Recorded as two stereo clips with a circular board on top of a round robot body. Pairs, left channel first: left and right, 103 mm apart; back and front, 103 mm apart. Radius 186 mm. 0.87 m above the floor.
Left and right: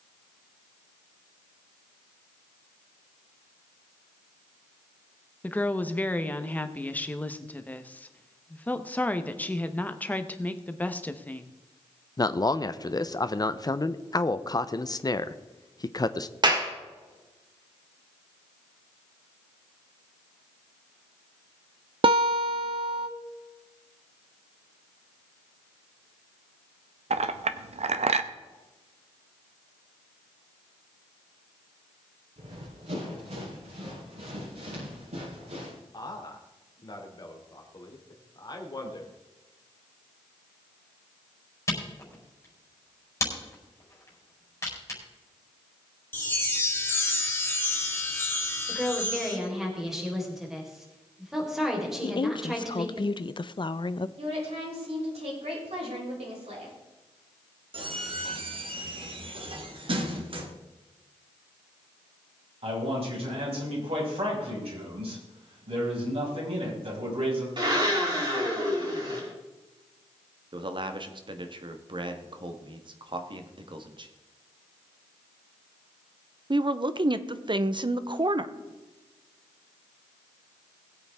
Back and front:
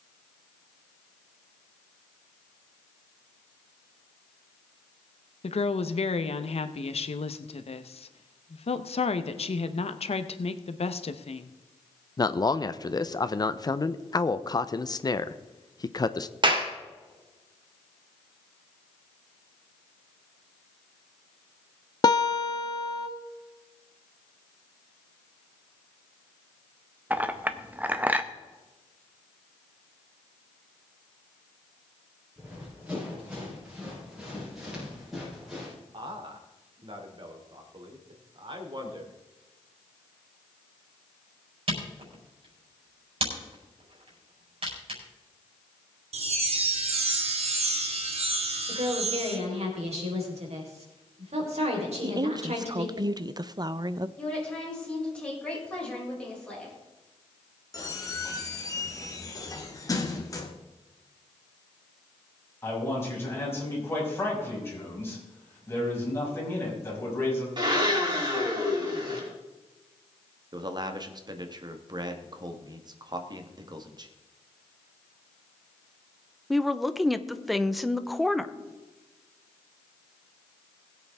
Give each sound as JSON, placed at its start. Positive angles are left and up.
{"t": 5.4, "sound": "a woman speaking", "azimuth_deg": 165, "distance_m": 1.1}
{"t": 12.2, "sound": "a man speaking", "azimuth_deg": 135, "distance_m": 0.8}
{"t": 16.4, "sound": "a clap", "azimuth_deg": -40, "distance_m": 2.5}
{"t": 22.0, "sound": "a guitar", "azimuth_deg": -125, "distance_m": 0.6}
{"t": 27.1, "sound": "a clink", "azimuth_deg": -75, "distance_m": 0.6}
{"t": 32.4, "sound": "running footsteps", "azimuth_deg": -80, "distance_m": 6.0}
{"t": 35.9, "sound": "a man speaking", "azimuth_deg": 40, "distance_m": 3.0}
{"t": 41.7, "sound": "a camera shutter", "azimuth_deg": 30, "distance_m": 5.0}
{"t": 46.1, "sound": "a chime", "azimuth_deg": 20, "distance_m": 1.2}
{"t": 48.7, "sound": "a woman speaking", "azimuth_deg": -5, "distance_m": 4.5}
{"t": 52.0, "sound": "a woman speaking", "azimuth_deg": 50, "distance_m": 0.6}
{"t": 54.2, "sound": "a woman speaking", "azimuth_deg": -100, "distance_m": 6.0}
{"t": 57.7, "sound": "a squeak", "azimuth_deg": -125, "distance_m": 1.9}
{"t": 62.6, "sound": "a man speaking", "azimuth_deg": -115, "distance_m": 6.0}
{"t": 67.6, "sound": "a blender", "azimuth_deg": -45, "distance_m": 5.0}
{"t": 70.5, "sound": "a man speaking", "azimuth_deg": -50, "distance_m": 1.5}
{"t": 76.5, "sound": "a woman speaking", "azimuth_deg": -90, "distance_m": 1.0}